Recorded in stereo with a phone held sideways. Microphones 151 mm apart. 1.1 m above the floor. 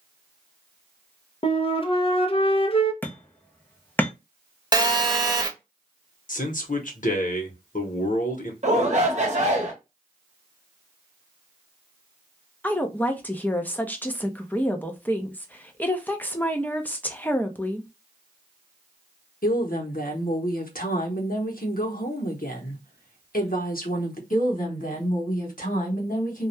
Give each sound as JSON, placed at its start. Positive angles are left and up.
{"t": 1.4, "sound": "a flute", "side_deg": 35, "distance_m": 0.5}
{"t": 3.0, "sound": "hammering", "side_deg": 10, "distance_m": 0.5}
{"t": 4.7, "sound": "a phone buzzing", "side_deg": -25, "distance_m": 0.5}
{"t": 6.3, "sound": "a man speaking", "side_deg": 60, "distance_m": 0.8}
{"t": 8.6, "sound": "a shout", "side_deg": -50, "distance_m": 0.9}
{"t": 12.6, "sound": "a woman speaking", "side_deg": 10, "distance_m": 0.5}
{"t": 19.4, "sound": "a woman speaking", "side_deg": 75, "distance_m": 0.8}
{"t": 24.3, "sound": "a woman speaking", "side_deg": 65, "distance_m": 1.1}